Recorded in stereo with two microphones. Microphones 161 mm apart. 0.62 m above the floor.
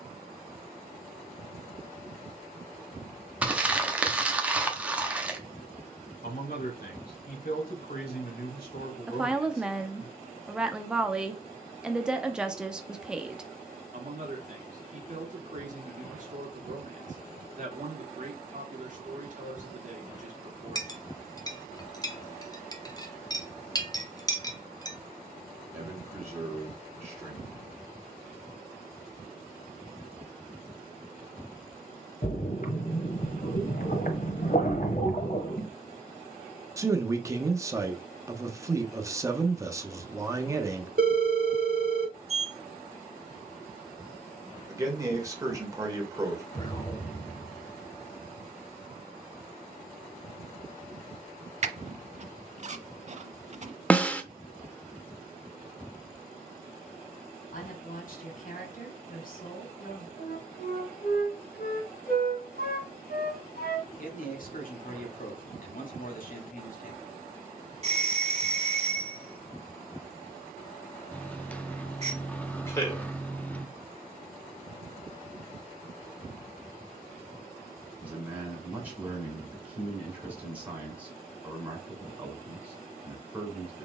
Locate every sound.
3.4 s crumpling: 10° right (ahead or behind), 0.9 m
6.2 s a man speaking: 60° left (ahead or behind), 2.5 m
9.1 s a woman speaking: 5° right (ahead or behind), 0.7 m
13.9 s a man speaking: 50° right (ahead or behind), 2 m
20.8 s a clink: 25° left (ahead or behind), 0.8 m
25.7 s a man speaking: 15° right (ahead or behind), 2.5 m
32.2 s a splash: 60° left (ahead or behind), 0.9 m
36.8 s a man speaking: 20° right (ahead or behind), 0.7 m
41.0 s a phone ringing: 65° right (ahead or behind), 1.2 m
42.3 s a sliding door: 40° right (ahead or behind), 0.5 m
44.7 s a man speaking: 20° right (ahead or behind), 1.8 m
46.5 s an explosion: 25° left (ahead or behind), 1.0 m
51.6 s a squeak: 45° right (ahead or behind), 0.6 m
53.9 s a snare drum: 10° left (ahead or behind), 0.5 m
57.5 s a woman speaking: 60° left (ahead or behind), 2.5 m
60.2 s a flute: 75° left (ahead or behind), 2 m
63.9 s a man speaking: 60° left (ahead or behind), 1.6 m
67.8 s a doorbell: 40° right (ahead or behind), 1.6 m
71.1 s a microwave: 10° left (ahead or behind), 0.5 m
72.7 s a man speaking: 15° left (ahead or behind), 1.5 m
78.0 s a man speaking: 10° right (ahead or behind), 2.5 m